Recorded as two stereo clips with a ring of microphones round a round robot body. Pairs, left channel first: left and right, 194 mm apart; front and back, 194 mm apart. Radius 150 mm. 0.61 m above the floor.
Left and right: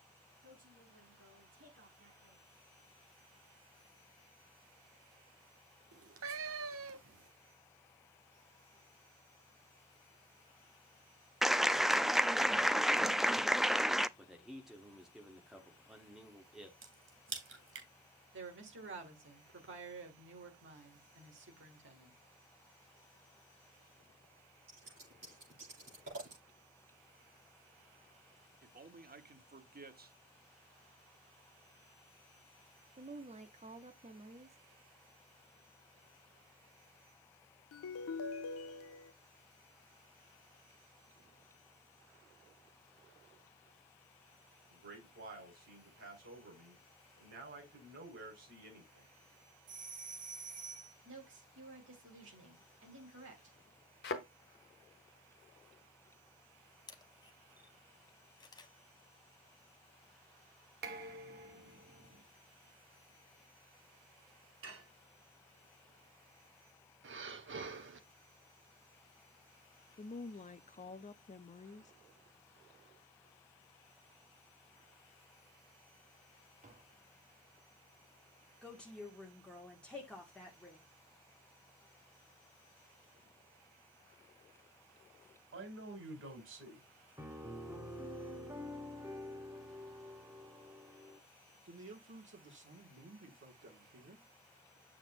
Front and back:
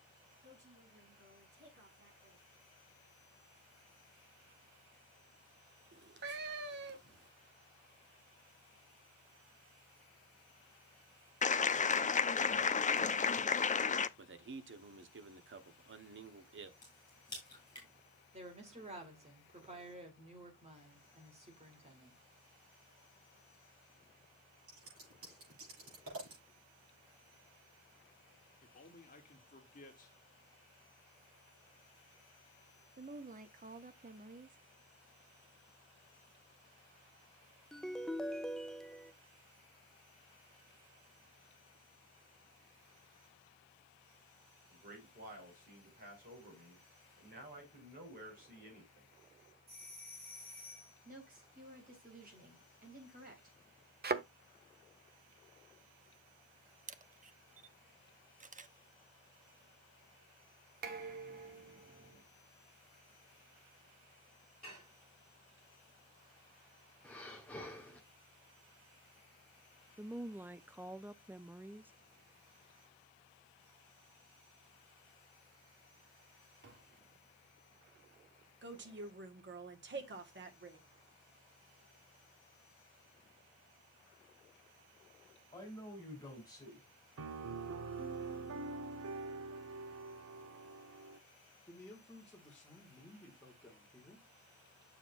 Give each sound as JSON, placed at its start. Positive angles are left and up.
{"t": 0.4, "sound": "a woman speaking", "azimuth_deg": -135, "distance_m": 6.0}
{"t": 5.9, "sound": "a cat meowing", "azimuth_deg": -130, "distance_m": 0.6}
{"t": 11.4, "sound": "a clap", "azimuth_deg": 0, "distance_m": 0.7}
{"t": 14.2, "sound": "a man speaking", "azimuth_deg": 180, "distance_m": 1.3}
{"t": 16.8, "sound": "a crack", "azimuth_deg": -75, "distance_m": 3.5}
{"t": 18.3, "sound": "a woman speaking", "azimuth_deg": -115, "distance_m": 2.5}
{"t": 24.7, "sound": "scissors", "azimuth_deg": -145, "distance_m": 6.5}
{"t": 28.6, "sound": "a man speaking", "azimuth_deg": -50, "distance_m": 1.7}
{"t": 33.0, "sound": "a woman speaking", "azimuth_deg": -140, "distance_m": 0.9}
{"t": 37.7, "sound": "a ringtone", "azimuth_deg": 90, "distance_m": 0.7}
{"t": 44.7, "sound": "a man speaking", "azimuth_deg": -125, "distance_m": 5.0}
{"t": 49.7, "sound": "a doorbell", "azimuth_deg": -115, "distance_m": 3.5}
{"t": 51.0, "sound": "a woman speaking", "azimuth_deg": -125, "distance_m": 3.0}
{"t": 54.0, "sound": "a thud", "azimuth_deg": 135, "distance_m": 1.2}
{"t": 56.9, "sound": "a camera shutter", "azimuth_deg": 150, "distance_m": 0.8}
{"t": 60.8, "sound": "dishes clattering", "azimuth_deg": -135, "distance_m": 1.1}
{"t": 64.6, "sound": "dishes clattering", "azimuth_deg": -85, "distance_m": 5.5}
{"t": 67.0, "sound": "breathing", "azimuth_deg": -85, "distance_m": 1.3}
{"t": 70.0, "sound": "a woman speaking", "azimuth_deg": 105, "distance_m": 0.6}
{"t": 76.6, "sound": "tapping", "azimuth_deg": -145, "distance_m": 1.1}
{"t": 78.6, "sound": "a woman speaking", "azimuth_deg": 175, "distance_m": 2.0}
{"t": 85.5, "sound": "a man speaking", "azimuth_deg": -80, "distance_m": 3.5}
{"t": 87.2, "sound": "a piano", "azimuth_deg": -170, "distance_m": 0.9}
{"t": 91.7, "sound": "a man speaking", "azimuth_deg": -85, "distance_m": 2.0}